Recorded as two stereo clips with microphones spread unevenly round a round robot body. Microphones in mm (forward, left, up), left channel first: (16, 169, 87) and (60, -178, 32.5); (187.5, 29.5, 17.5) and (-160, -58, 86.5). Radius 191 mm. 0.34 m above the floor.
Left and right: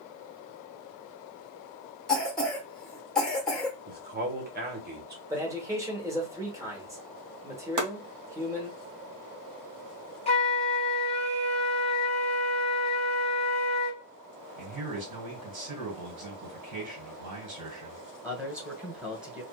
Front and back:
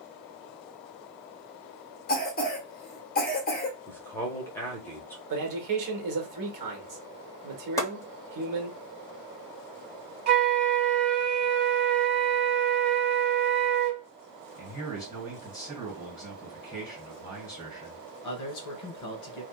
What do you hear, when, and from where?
2.1 s a cough: 5° right, 1.0 m
3.9 s a man speaking: 50° right, 1.3 m
5.3 s a man speaking: 150° right, 1.3 m
7.8 s chopping: 60° right, 1.7 m
10.3 s a flute: 170° left, 1.4 m
14.6 s a man speaking: 60° right, 2.5 m
18.2 s a man speaking: straight ahead, 1.7 m